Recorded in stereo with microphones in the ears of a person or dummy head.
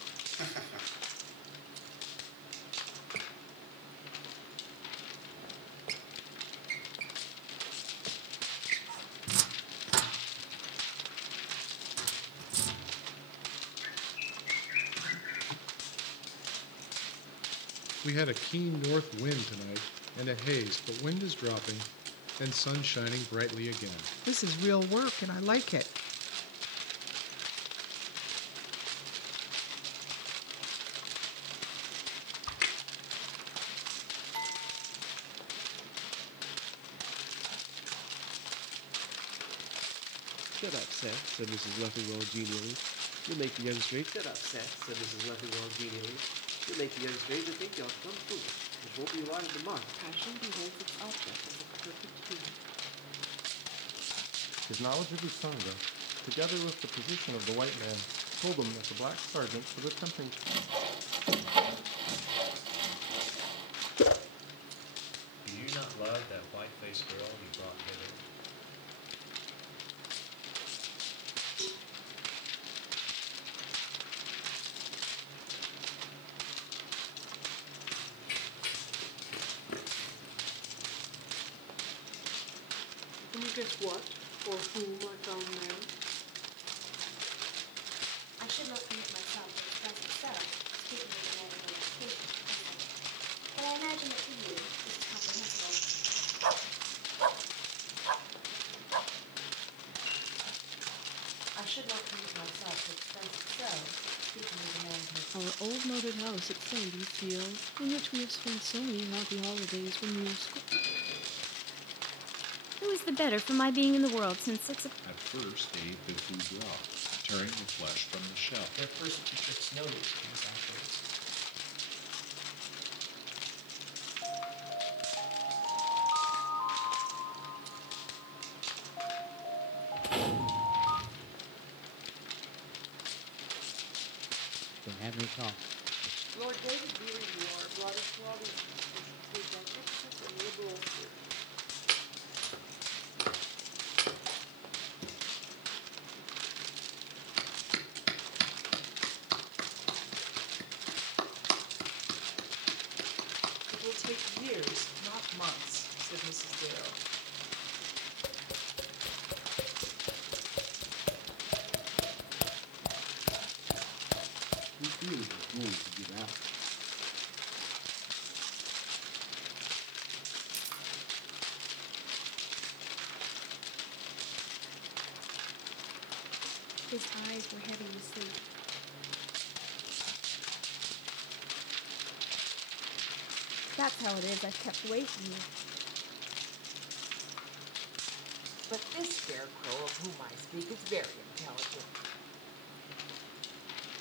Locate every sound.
0.4 s laughter: 75° right (ahead or behind), 5 m
3.1 s a squeak: 35° right (ahead or behind), 0.8 m
9.3 s a cupboard door: 60° right (ahead or behind), 0.6 m
13.8 s a bird: 65° left (ahead or behind), 0.9 m
18.0 s a man speaking: 55° left (ahead or behind), 1.1 m
24.3 s a woman speaking: 70° left (ahead or behind), 0.7 m
32.5 s a crack: 55° left (ahead or behind), 3.5 m
34.3 s dishes clattering: 70° right (ahead or behind), 4.5 m
40.6 s a man speaking: 30° right (ahead or behind), 0.6 m
44.1 s a man speaking: 15° left (ahead or behind), 4 m
50.0 s a woman speaking: 10° right (ahead or behind), 4 m
54.7 s a man speaking: 70° right (ahead or behind), 1.4 m
60.5 s sawing: 30° right (ahead or behind), 1.6 m
64.0 s a whoosh: 65° left (ahead or behind), 0.7 m
65.5 s a man speaking: 45° left (ahead or behind), 5 m
71.6 s a cowbell: 35° right (ahead or behind), 4.5 m
77.9 s running footsteps: 60° left (ahead or behind), 5.5 m; by 82.3 s 35° left (ahead or behind), 9 m
83.3 s a woman speaking: 10° left (ahead or behind), 4 m
88.4 s a woman speaking: 70° right (ahead or behind), 7.5 m
95.0 s crumpling: 60° right (ahead or behind), 7 m
96.4 s a dog barking: 60° right (ahead or behind), 1.7 m
100.0 s a piano: 25° left (ahead or behind), 7.5 m
101.5 s a woman speaking: 5° left (ahead or behind), 9 m
105.3 s a woman speaking: centre (ahead or behind), 1.2 m
110.7 s a bell: 60° left (ahead or behind), 8.5 m
112.8 s a woman speaking: 10° left (ahead or behind), 0.7 m
115.0 s a man speaking: 40° left (ahead or behind), 3 m
118.8 s a man speaking: 70° right (ahead or behind), 7 m
124.2 s an alarm: 25° left (ahead or behind), 7 m
130.0 s a gunshot: centre (ahead or behind), 1.7 m
134.8 s a man speaking: 5° right (ahead or behind), 0.5 m
136.3 s a woman speaking: 50° right (ahead or behind), 4 m
141.9 s chopping: 50° right (ahead or behind), 3.5 m
145.0 s a thud: 20° left (ahead or behind), 5 m
147.4 s a clap: 55° right (ahead or behind), 3.5 m
153.7 s a woman speaking: 85° right, 5.5 m
158.2 s tapping: 50° left (ahead or behind), 1.4 m
164.8 s a man speaking: 45° right (ahead or behind), 2.5 m
170.5 s a camera shutter: 45° right (ahead or behind), 4.5 m
176.9 s a woman speaking: 45° left (ahead or behind), 1.8 m
183.8 s a woman speaking: 45° left (ahead or behind), 0.6 m
188.7 s a woman speaking: 25° right (ahead or behind), 2 m